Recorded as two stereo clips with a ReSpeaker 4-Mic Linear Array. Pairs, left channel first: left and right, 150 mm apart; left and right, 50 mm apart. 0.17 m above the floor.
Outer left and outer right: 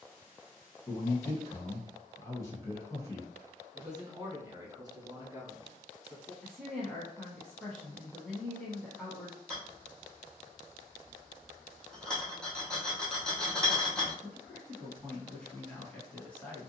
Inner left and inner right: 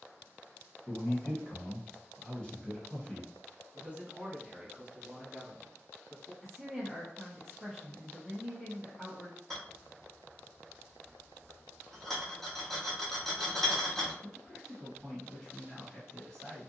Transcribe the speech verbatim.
But when he did come, I was a bit huffy. It was an ordinary Cote d'Ivoire government. The Assyrian art found expression in delineating the outward the practical point which we now have to decide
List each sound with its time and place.
0.9 s a man speaking: 20° left (ahead or behind), 1.2 m
3.7 s a man speaking: 30° right (ahead or behind), 1.2 m
6.4 s a woman speaking: 5° left (ahead or behind), 1.0 m
9.5 s a rattle: 5° left (ahead or behind), 1.1 m
14.2 s a man speaking: 10° left (ahead or behind), 1.2 m